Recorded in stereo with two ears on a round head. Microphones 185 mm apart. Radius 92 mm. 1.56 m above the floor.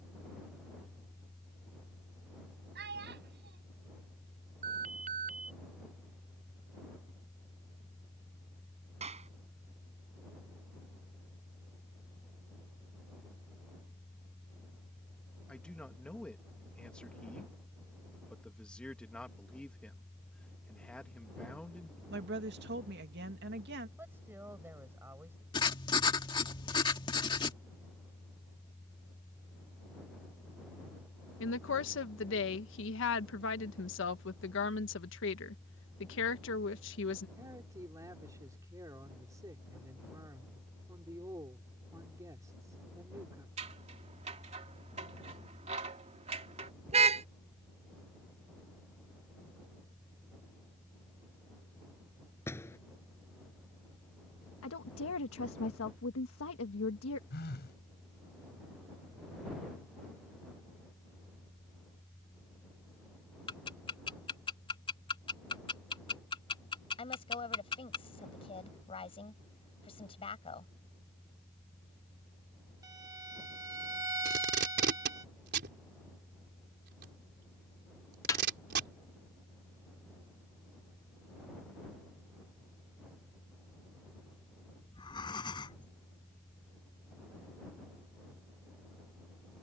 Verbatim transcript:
I do not know it, answered he. But the vizier did not believe him, and had him bound and... My brothers told me again and again. But still there is always... In the course of the day he had provided himself with the garments of a trader, the character which he was... Charity lavishes care on the sick and infirm, on the old, on guests and newcomers. I don't dare to trust myself within sight of your dear... I must go over to Fink's, said the kid, rising, for some tobacco.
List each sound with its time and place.
2.8 s a child speaking: 55° right (ahead or behind)
4.6 s an alarm: 40° right (ahead or behind)
9.0 s a clap: 30° right (ahead or behind)
15.5 s a man speaking: 5° left (ahead or behind)
22.1 s a woman speaking: 55° right (ahead or behind)
24.0 s a woman speaking: 10° right (ahead or behind)
25.5 s writing: 25° left (ahead or behind)
31.4 s a woman speaking: 65° left (ahead or behind)
37.4 s a man speaking: 15° right (ahead or behind)
43.6 s scissors: 30° right (ahead or behind)
46.9 s a car horn: 30° right (ahead or behind)
52.5 s a door slam: 15° left (ahead or behind)
54.6 s a woman speaking: 75° left (ahead or behind)
57.3 s a phone buzzing: 55° left (ahead or behind)
63.5 s ticking: 25° left (ahead or behind)
67.0 s a woman speaking: 30° left (ahead or behind)
72.8 s a violin: 15° right (ahead or behind)
74.2 s tape being pulled: 55° right (ahead or behind)
78.3 s a snare drum: 15° left (ahead or behind)
84.9 s breathing: 25° left (ahead or behind)